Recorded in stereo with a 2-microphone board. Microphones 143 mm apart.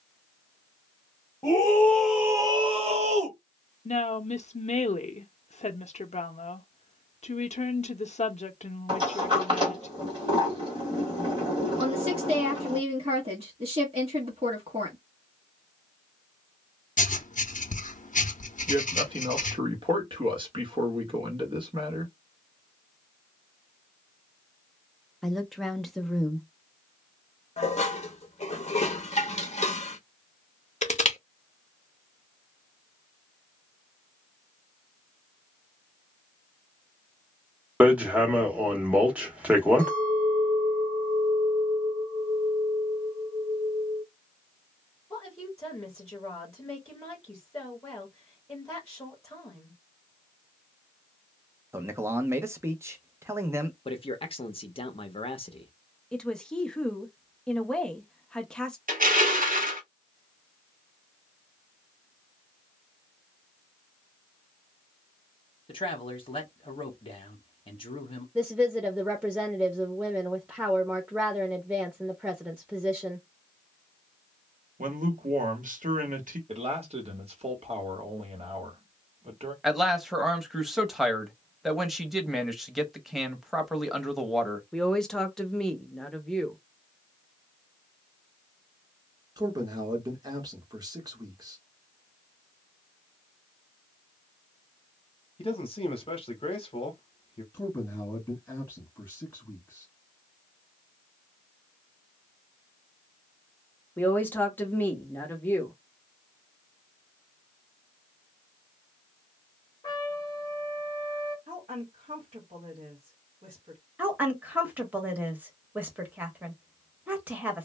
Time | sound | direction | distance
1.4 | a scream | 30° left (ahead or behind) | 0.8 m
3.9 | a woman speaking | 55° left (ahead or behind) | 0.5 m
8.9 | a sliding door | 40° right (ahead or behind) | 1.5 m
11.8 | a woman speaking | 45° right (ahead or behind) | 1.0 m
17.0 | writing | 65° left (ahead or behind) | 0.6 m
18.7 | a man speaking | 40° right (ahead or behind) | 1.1 m
25.2 | a woman speaking | centre (ahead or behind) | 0.5 m
27.6 | dishes clattering | 55° left (ahead or behind) | 0.6 m
30.8 | crushing | 55° left (ahead or behind) | 0.6 m
37.8 | hammering | 10° right (ahead or behind) | 0.8 m
39.8 | a clink | 85° right | 0.7 m
45.1 | a woman speaking | 20° left (ahead or behind) | 1.1 m
51.7 | a man speaking | 20° right (ahead or behind) | 0.6 m
53.9 | a man speaking | 40° left (ahead or behind) | 0.6 m
56.1 | a woman speaking | 5° left (ahead or behind) | 0.6 m
58.9 | crushing | 80° right | 0.8 m
65.7 | a man speaking | 40° left (ahead or behind) | 0.7 m
68.3 | a woman speaking | 10° right (ahead or behind) | 0.5 m
74.8 | a man speaking | 75° right (ahead or behind) | 1.0 m
76.5 | a man speaking | 50° right (ahead or behind) | 1.1 m
79.6 | a man speaking | centre (ahead or behind) | 0.7 m
84.7 | a woman speaking | 5° left (ahead or behind) | 0.6 m
89.4 | a man speaking | 30° right (ahead or behind) | 1.1 m
95.4 | a man speaking | 45° left (ahead or behind) | 0.9 m
97.5 | a man speaking | 20° left (ahead or behind) | 1.4 m
104.0 | a woman speaking | 15° left (ahead or behind) | 0.9 m
109.8 | a trumpet | 30° left (ahead or behind) | 0.6 m
111.5 | a woman speaking | 55° right (ahead or behind) | 1.4 m
114.0 | a woman speaking | 10° right (ahead or behind) | 1.0 m